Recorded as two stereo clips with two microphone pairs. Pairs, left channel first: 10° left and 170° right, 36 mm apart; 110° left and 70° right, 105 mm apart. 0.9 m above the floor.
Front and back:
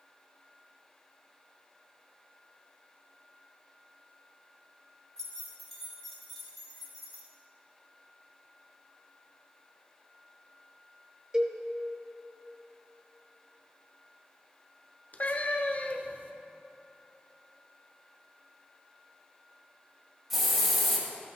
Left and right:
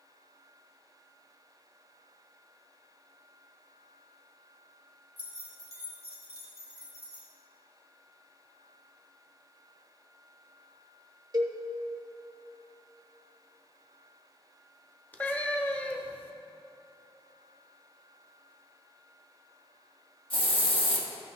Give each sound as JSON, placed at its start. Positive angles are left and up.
{"t": 5.2, "sound": "keys jangling", "azimuth_deg": 80, "distance_m": 1.7}
{"t": 11.3, "sound": "a cowbell", "azimuth_deg": -110, "distance_m": 0.8}
{"t": 15.1, "sound": "a cat meowing", "azimuth_deg": 35, "distance_m": 0.8}
{"t": 20.3, "sound": "a hiss", "azimuth_deg": 105, "distance_m": 1.4}